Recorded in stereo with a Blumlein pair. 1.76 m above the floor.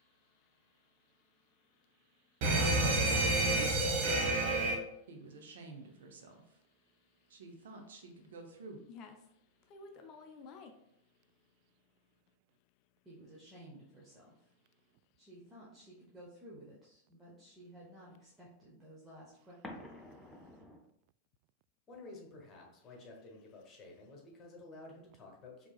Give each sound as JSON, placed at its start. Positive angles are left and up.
{"t": 2.4, "sound": "a fire alarm", "azimuth_deg": -45, "distance_m": 0.9}
{"t": 5.1, "sound": "a woman speaking", "azimuth_deg": -60, "distance_m": 0.6}
{"t": 8.9, "sound": "a woman speaking", "azimuth_deg": 35, "distance_m": 0.5}
{"t": 13.1, "sound": "a woman speaking", "azimuth_deg": -15, "distance_m": 0.9}
{"t": 19.6, "sound": "an explosion", "azimuth_deg": 0, "distance_m": 0.7}
{"t": 21.9, "sound": "a man speaking", "azimuth_deg": 25, "distance_m": 1.2}